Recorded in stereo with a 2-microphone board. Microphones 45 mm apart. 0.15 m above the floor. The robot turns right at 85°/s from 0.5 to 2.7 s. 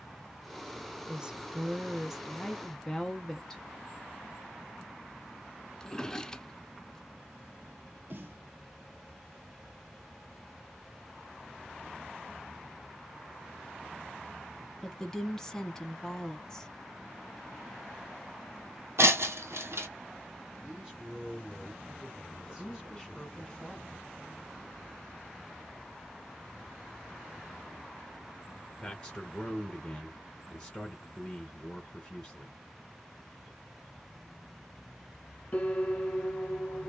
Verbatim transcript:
His fur is like velvet. Like the dim scent in violets. Who's bespoken fur? Baxter groaned again and started to bleed more profusely.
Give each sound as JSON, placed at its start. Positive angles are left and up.
{"t": 1.1, "sound": "a woman speaking", "side_deg": -20, "distance_m": 1.1}
{"t": 5.8, "sound": "a drawer", "side_deg": 10, "distance_m": 0.6}
{"t": 8.1, "sound": "a snare drum", "side_deg": -50, "distance_m": 0.9}
{"t": 14.8, "sound": "a woman speaking", "side_deg": 10, "distance_m": 1.0}
{"t": 19.0, "sound": "breaking glass", "side_deg": -75, "distance_m": 1.1}
{"t": 20.6, "sound": "a man speaking", "side_deg": -20, "distance_m": 2.5}
{"t": 22.5, "sound": "a woman speaking", "side_deg": 15, "distance_m": 1.7}
{"t": 28.8, "sound": "a man speaking", "side_deg": 5, "distance_m": 1.7}
{"t": 35.5, "sound": "a piano", "side_deg": 30, "distance_m": 1.2}